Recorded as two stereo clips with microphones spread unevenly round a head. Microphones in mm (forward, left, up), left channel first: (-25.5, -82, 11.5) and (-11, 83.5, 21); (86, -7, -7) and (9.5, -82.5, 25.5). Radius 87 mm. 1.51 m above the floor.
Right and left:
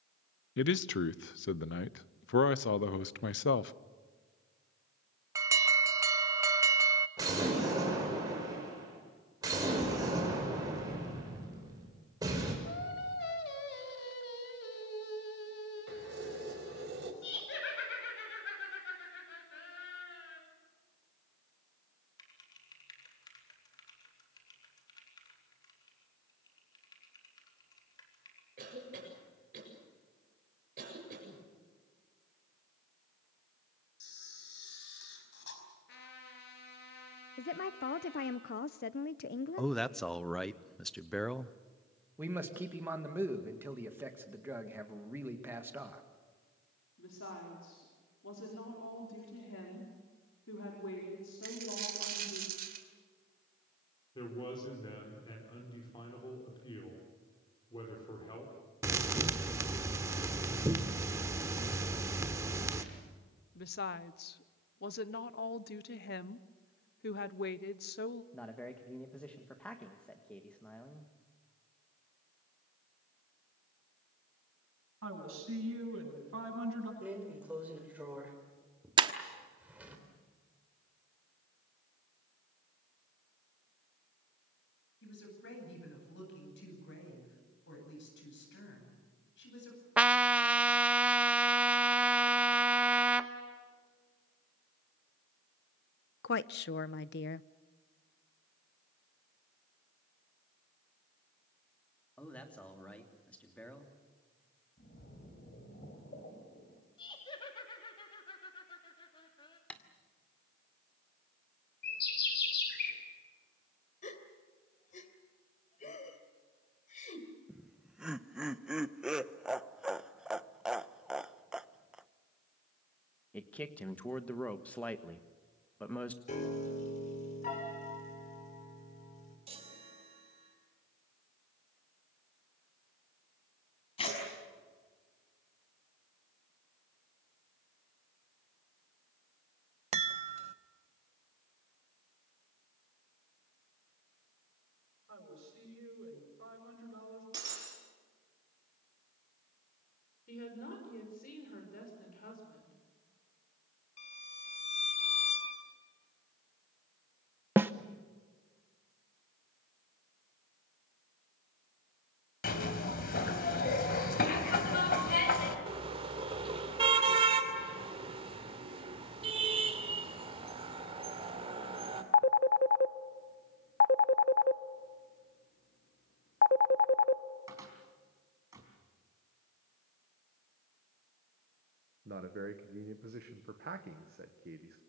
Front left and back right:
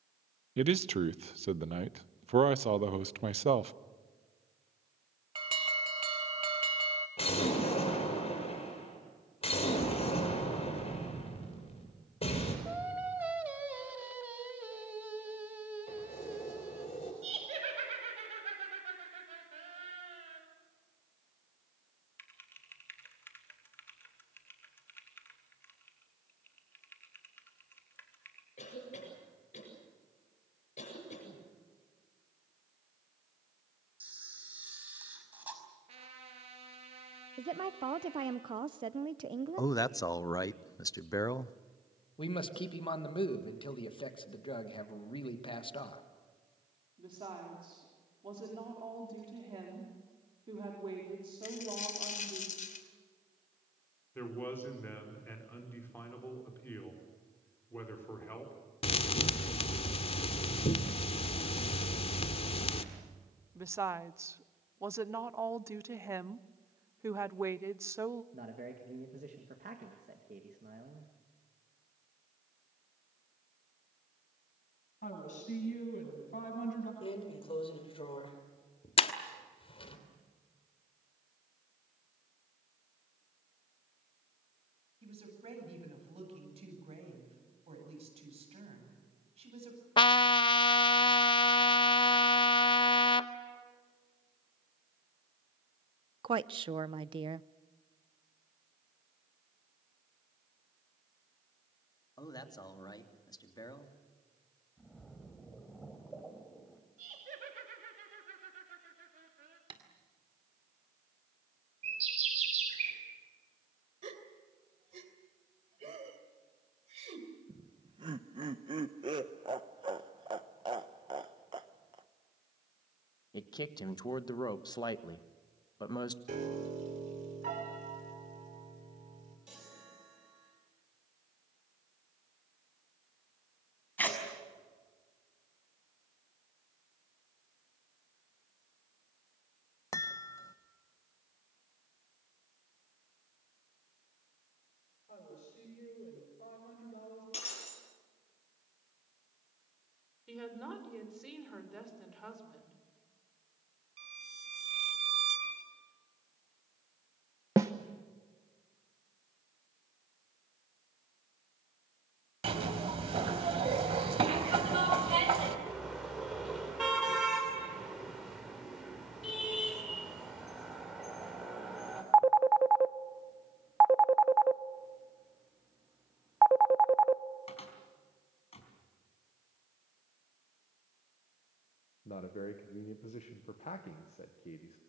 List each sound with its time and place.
0.6 s a man speaking: 105° right, 0.7 m
5.3 s an alarm: 160° left, 1.1 m
7.2 s an explosion: 15° left, 5.5 m
12.7 s singing: 65° right, 3.5 m
15.9 s keys jangling: 100° left, 6 m
17.2 s laughter: 115° right, 9.5 m
22.2 s typing on a keyboard: 25° right, 4 m
28.6 s a cough: 40° left, 7.5 m
34.0 s a camera shutter: 65° right, 5.5 m
35.9 s a trumpet: 120° right, 7 m
37.4 s a woman speaking: 120° right, 0.5 m
39.6 s a man speaking: 10° right, 0.8 m
42.2 s a man speaking: 5° left, 2 m
47.0 s a woman speaking: 90° right, 5 m
51.4 s a dropped coin: 45° left, 2.5 m
54.1 s a man speaking: 30° right, 5 m
58.8 s a thud: 20° left, 1.4 m
63.5 s a woman speaking: 65° right, 0.9 m
68.3 s a man speaking: straight behind, 1.9 m
75.0 s a woman speaking: 75° left, 9 m
77.0 s a drawer: 5° left, 3.5 m
79.0 s breaking glass: 60° left, 1.1 m
85.0 s a woman speaking: 110° right, 9.5 m
90.0 s a trumpet: 15° left, 0.7 m
96.2 s a woman speaking: 115° right, 0.7 m
102.2 s a man speaking: 10° right, 3 m
104.8 s a splash: 45° right, 4.5 m
107.0 s laughter: 160° right, 3 m
109.7 s tapping: straight behind, 2 m
111.8 s a bird: 125° right, 7 m
114.0 s a gasp: 140° right, 3 m
117.5 s laughter: 170° left, 1.0 m
123.3 s a man speaking: 10° right, 1.3 m
126.3 s a piano: 140° right, 5 m
129.5 s a chime: 140° left, 5.5 m
134.0 s tearing paper: 35° right, 6 m
139.9 s a chime: 125° left, 0.7 m
145.1 s a woman speaking: 85° left, 8.5 m
147.3 s breaking glass: 15° left, 7.5 m
150.3 s a woman speaking: 50° right, 6.5 m
154.0 s a violin: 145° right, 3.5 m
157.6 s a snare drum: 160° left, 0.8 m
162.4 s a zipper: 130° right, 3 m
165.7 s a car horn: 140° left, 3 m
172.1 s a phone ringing: 85° right, 0.7 m
177.5 s a cupboard door: 15° left, 4.5 m
182.1 s a man speaking: 50° left, 1.4 m